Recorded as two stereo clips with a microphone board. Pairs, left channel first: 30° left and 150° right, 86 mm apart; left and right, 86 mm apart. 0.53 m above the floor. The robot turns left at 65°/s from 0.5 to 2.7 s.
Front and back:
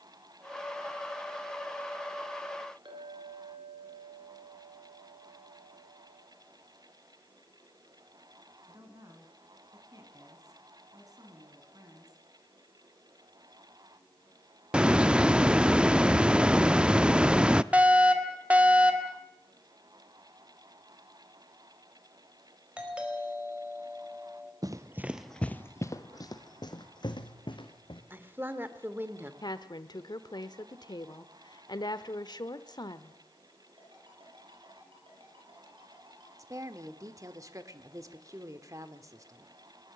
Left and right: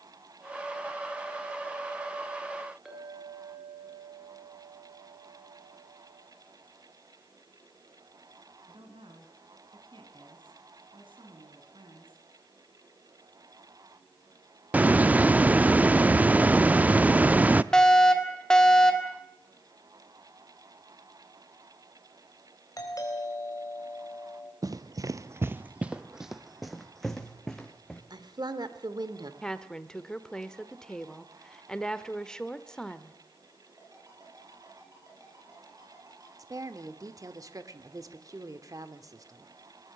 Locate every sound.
2.9 s a clink: 175° right, 5.5 m
8.7 s a woman speaking: 105° right, 4.5 m
14.7 s a hiss: 95° right, 0.5 m
17.7 s a fire alarm: 160° left, 1.7 m
22.8 s a doorbell: 135° left, 4 m
24.6 s running footsteps: 120° right, 0.8 m; by 28.0 s 5° left, 2.5 m
28.1 s a woman speaking: 90° right, 1.6 m
29.4 s a woman speaking: 10° left, 1.2 m
33.8 s a ringtone: 140° right, 9.5 m
36.4 s a woman speaking: 115° right, 1.5 m